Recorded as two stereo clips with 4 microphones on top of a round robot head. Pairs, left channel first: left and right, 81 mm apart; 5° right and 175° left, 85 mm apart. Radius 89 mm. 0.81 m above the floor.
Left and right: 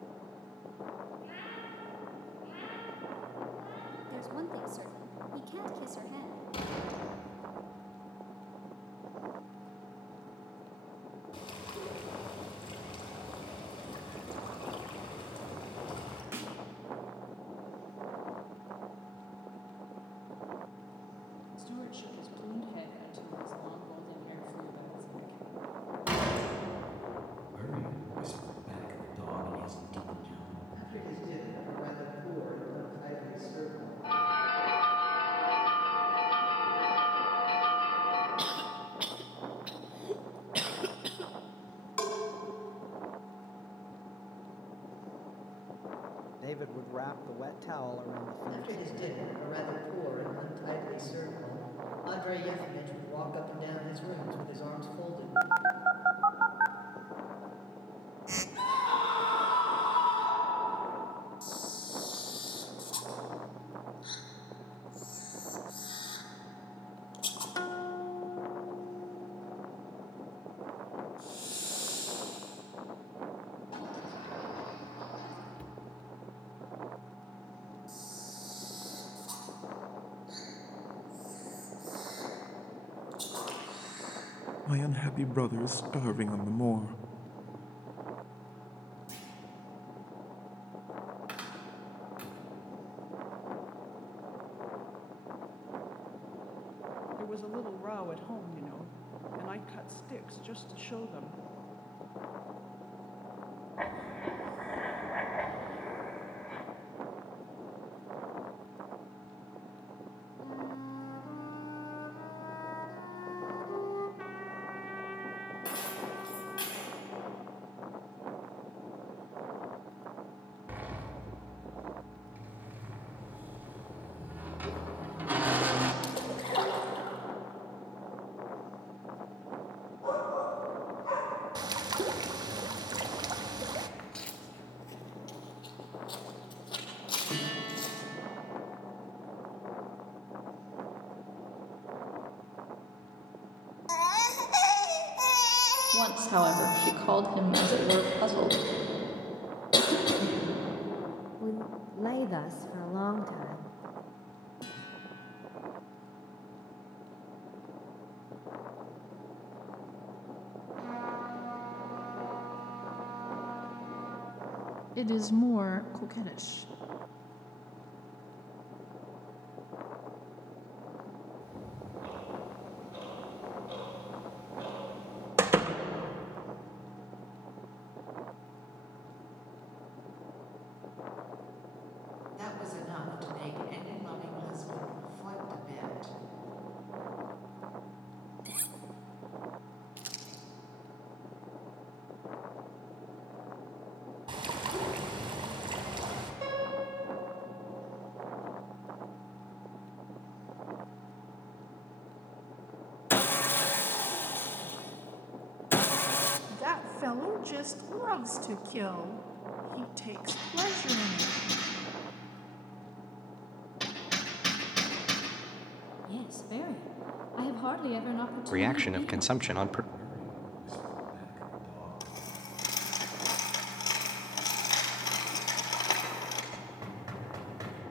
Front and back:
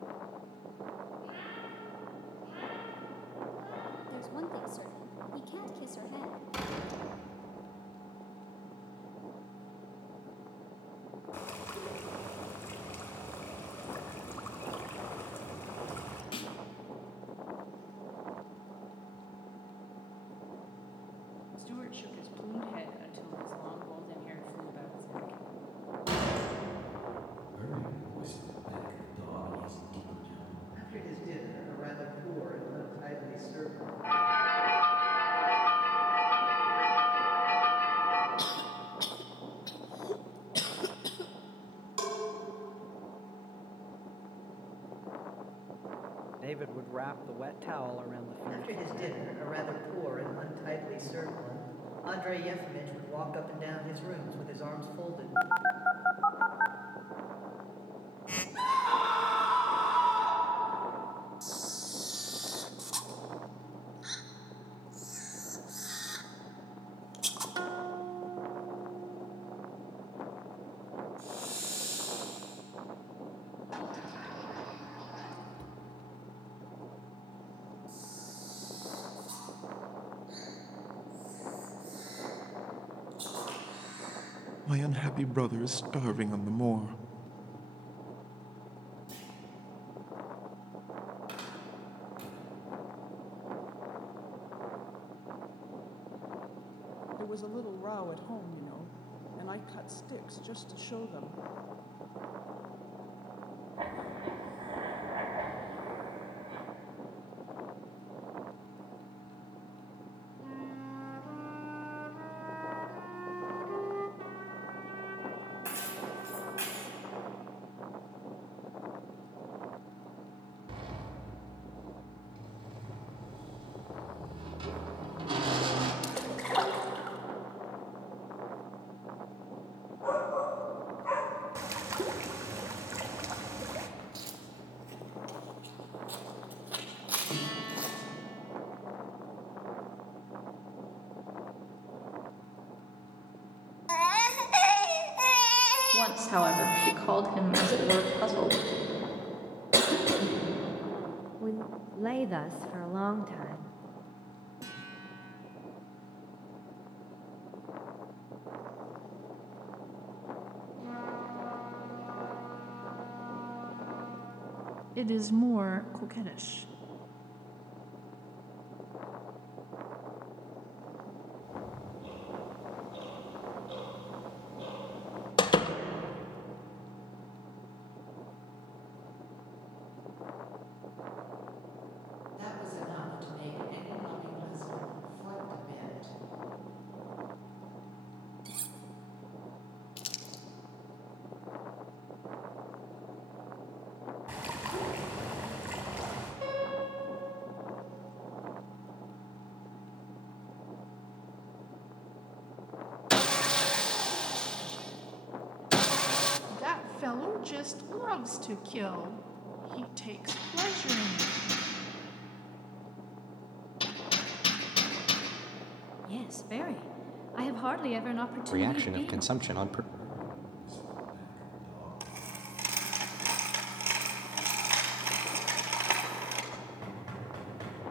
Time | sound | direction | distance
1.2 | a cat meowing | 155° left | 4.5 m
4.1 | a woman speaking | 45° right | 1.4 m
6.5 | a door slam | 90° left | 4.5 m
11.3 | a bird | 65° left | 3.5 m
16.3 | a snare drum | 25° right | 1.2 m
21.6 | a woman speaking | 70° left | 2.5 m
26.1 | a door slam | 160° right | 6 m
27.5 | a man speaking | 175° right | 6.5 m
30.7 | a man speaking | 120° left | 7 m
34.0 | a bell | 65° left | 1.5 m
38.4 | a cough | 20° right | 0.7 m
42.0 | a bell | 160° left | 4 m
46.4 | a man speaking | 110° left | 0.6 m
48.5 | a man speaking | 105° left | 3.5 m
55.4 | a phone buzzing | 65° right | 0.6 m
58.5 | a scream | 90° left | 4.5 m
61.4 | a camera shutter | 90° left | 1.5 m
67.6 | a guitar | 135° left | 0.8 m
71.2 | a hiss | 120° left | 9 m
73.7 | a sliding door | 90° left | 7.5 m
75.6 | a cupboard door | 160° left | 0.9 m
77.9 | a camera shutter | straight behind | 5.5 m
84.7 | a man speaking | 105° left | 0.6 m
89.1 | a clunk | 150° right | 5.5 m
91.3 | a cupboard door | 165° right | 3 m
97.2 | a woman speaking | 15° left | 1.0 m
103.8 | writing | 170° left | 1.9 m
110.4 | a flute | 105° left | 1.5 m
114.2 | a trumpet | 170° right | 1.5 m
115.7 | keys jangling | 120° left | 4.5 m
120.7 | a sliding door | 160° right | 1.6 m
126.0 | a splash | 80° left | 3.5 m
130.0 | a shout | 60° left | 2.5 m
131.6 | a bird | 125° right | 1.0 m
134.0 | footsteps | straight behind | 0.9 m
137.3 | a guitar | 170° left | 8.5 m
143.9 | a baby crying | 65° left | 0.6 m
145.9 | a woman speaking | 95° right | 1.5 m
147.5 | a cough | 120° left | 4.5 m
151.4 | a woman speaking | 105° left | 0.7 m
154.6 | a guitar | 125° left | 3.5 m
160.8 | a trumpet | 175° right | 6.5 m
165.0 | a woman speaking | 125° left | 0.6 m
171.4 | ticking | 155° right | 8 m
175.4 | a door slam | 30° right | 0.7 m
182.4 | a woman speaking | 175° right | 6.5 m
188.4 | cutlery clinking | 160° right | 0.8 m
190.0 | crumpling | 20° right | 1.0 m
194.3 | a bird | 110° right | 3 m
196.4 | a piano | 140° right | 3 m
203.1 | sawing | 65° left | 0.7 m
206.5 | a woman speaking | 110° right | 1.1 m
210.3 | hammering | 120° left | 9.5 m
213.8 | hammering | straight ahead | 1.8 m
216.1 | a woman speaking | 80° left | 1.0 m
218.5 | a man speaking | 170° right | 0.7 m
219.9 | a man speaking | 170° left | 6 m
222.0 | a dropped coin | 120° left | 1.2 m
226.5 | knocking | 135° right | 3.5 m